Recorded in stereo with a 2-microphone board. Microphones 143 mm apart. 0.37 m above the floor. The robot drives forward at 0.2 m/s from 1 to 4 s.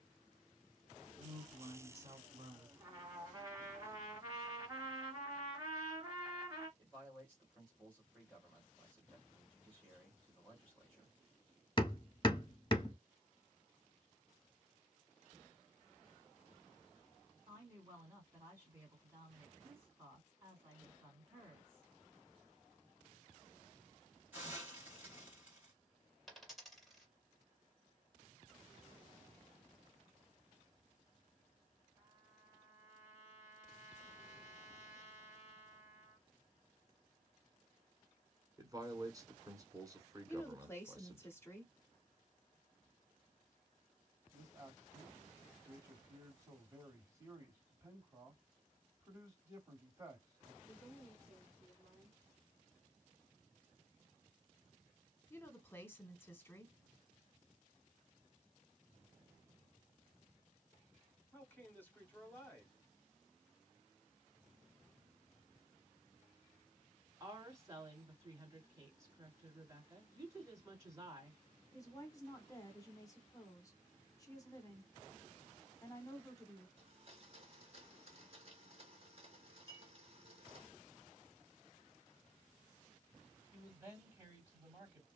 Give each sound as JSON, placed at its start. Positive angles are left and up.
{"t": 1.2, "sound": "a woman speaking", "side_deg": -45, "distance_m": 2.0}
{"t": 2.8, "sound": "a trumpet", "side_deg": -25, "distance_m": 1.8}
{"t": 6.8, "sound": "a man speaking", "side_deg": 5, "distance_m": 1.7}
{"t": 11.8, "sound": "hammering", "side_deg": 35, "distance_m": 0.6}
{"t": 17.5, "sound": "a woman speaking", "side_deg": -20, "distance_m": 2.5}
{"t": 24.3, "sound": "a hiss", "side_deg": -15, "distance_m": 1.7}
{"t": 26.3, "sound": "a dropped coin", "side_deg": 0, "distance_m": 1.8}
{"t": 32.0, "sound": "a trumpet", "side_deg": -10, "distance_m": 1.9}
{"t": 38.6, "sound": "a man speaking", "side_deg": -25, "distance_m": 1.0}
{"t": 40.3, "sound": "a woman speaking", "side_deg": 15, "distance_m": 0.9}
{"t": 44.3, "sound": "a man speaking", "side_deg": -20, "distance_m": 2.0}
{"t": 50.6, "sound": "a woman speaking", "side_deg": 10, "distance_m": 1.4}
{"t": 55.3, "sound": "a woman speaking", "side_deg": 15, "distance_m": 0.9}
{"t": 61.3, "sound": "a man speaking", "side_deg": 15, "distance_m": 1.3}
{"t": 67.2, "sound": "a woman speaking", "side_deg": -25, "distance_m": 2.0}
{"t": 71.7, "sound": "a woman speaking", "side_deg": 25, "distance_m": 0.9}
{"t": 76.8, "sound": "a blender", "side_deg": -45, "distance_m": 1.4}
{"t": 79.7, "sound": "a clink", "side_deg": 25, "distance_m": 1.4}
{"t": 83.5, "sound": "a man speaking", "side_deg": -15, "distance_m": 2.5}